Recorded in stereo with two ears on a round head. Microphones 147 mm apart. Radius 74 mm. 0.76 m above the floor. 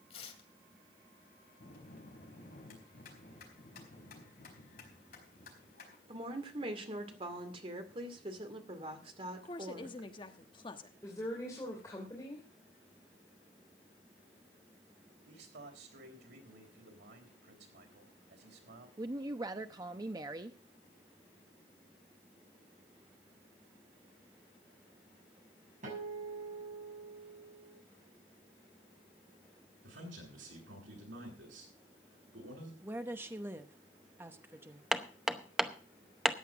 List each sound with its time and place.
0.1 s tearing paper: 35° left (ahead or behind), 2 m
1.6 s a bell: 55° left (ahead or behind), 4.5 m
6.1 s a woman speaking: 35° right (ahead or behind), 2 m
9.4 s a woman speaking: 30° left (ahead or behind), 1.0 m
11.0 s a woman speaking: 20° left (ahead or behind), 3 m
15.3 s a man speaking: 75° right (ahead or behind), 4 m
19.0 s a woman speaking: 25° right (ahead or behind), 0.6 m
25.8 s a guitar: 45° right (ahead or behind), 6.5 m
29.8 s a man speaking: 85° right, 8.5 m
32.8 s a woman speaking: 15° right (ahead or behind), 0.8 m
34.9 s hammering: 5° right (ahead or behind), 0.8 m